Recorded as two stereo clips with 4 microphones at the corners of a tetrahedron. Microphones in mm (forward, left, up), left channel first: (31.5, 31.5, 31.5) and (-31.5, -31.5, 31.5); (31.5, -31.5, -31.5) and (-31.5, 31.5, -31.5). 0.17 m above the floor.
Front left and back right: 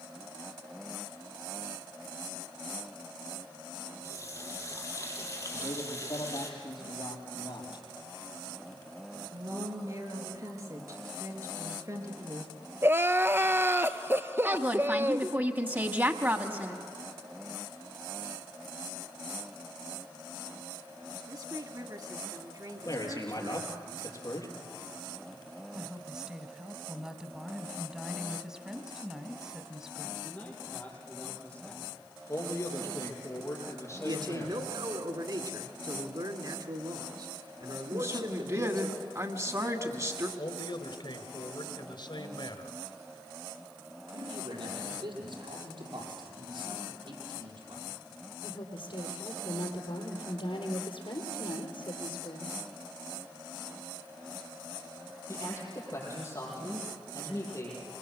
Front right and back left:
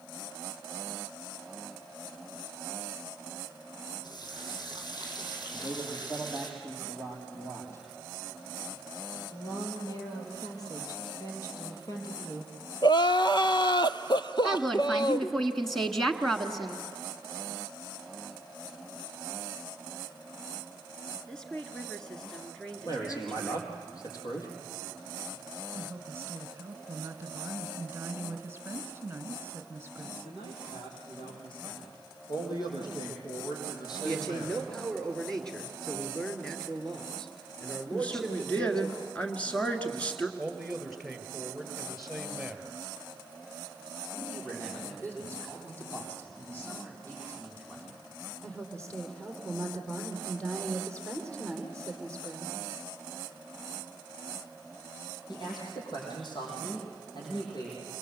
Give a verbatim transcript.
Waiting to settle back against the rock and watch. A long, narrow passage stretched in front of you. I'll go and find him before you can say Jack Robinson. This great river system drains... Where is he, my love? Pittsburgh? I hope the state of health will not debar him from dining with his friends tonight, said Miss Briggs. Tonight, all the others came forward and the same... We attain no power over nature till we learn natural laws. And our Lord certainly did, and I'm sorry to disturb... All the others came forward in the same manner. Abraham had business called to Boston in the summer of eighteen twenty. I hope the state of health will not debar him from dining with his friends tonight, said Miss Briggs. He answers the question softly and meekly.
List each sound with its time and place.
4.0 s a running tap: 10° right, 3.5 m
5.5 s a man speaking: 15° left, 6 m
9.3 s a woman speaking: 85° right, 4 m
12.8 s crying: 70° right, 0.6 m
14.4 s a woman speaking: 125° right, 1.1 m
21.3 s a woman speaking: 120° right, 1.6 m
22.9 s a man speaking: straight ahead, 4 m
25.7 s a woman speaking: 150° left, 1.2 m
30.2 s a man speaking: 30° right, 6 m
32.3 s a man speaking: 10° right, 5 m
34.0 s a man speaking: 125° right, 2.5 m
37.9 s a man speaking: 110° right, 1.8 m
40.4 s a man speaking: 45° left, 2.5 m
44.1 s a man speaking: 110° right, 7 m
48.4 s a woman speaking: 30° left, 4 m
55.3 s a man speaking: 10° right, 6 m